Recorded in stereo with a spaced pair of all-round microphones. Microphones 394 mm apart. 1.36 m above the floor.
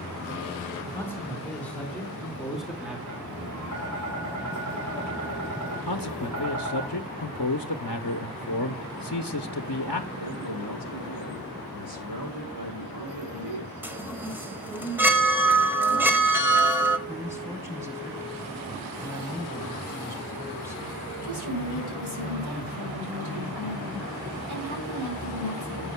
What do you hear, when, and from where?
0.9 s a man speaking: 5° left (ahead or behind), 4.5 m; by 3.0 s 5° right (ahead or behind), 3.5 m
3.1 s tapping: 50° right (ahead or behind), 8 m
5.9 s a man speaking: 60° left (ahead or behind), 0.9 m
10.2 s a man speaking: 70° right (ahead or behind), 6 m
13.8 s a chime: 5° right (ahead or behind), 1.5 m
17.1 s a man speaking: 5° right (ahead or behind), 4 m
21.2 s a woman speaking: 70° right (ahead or behind), 5.5 m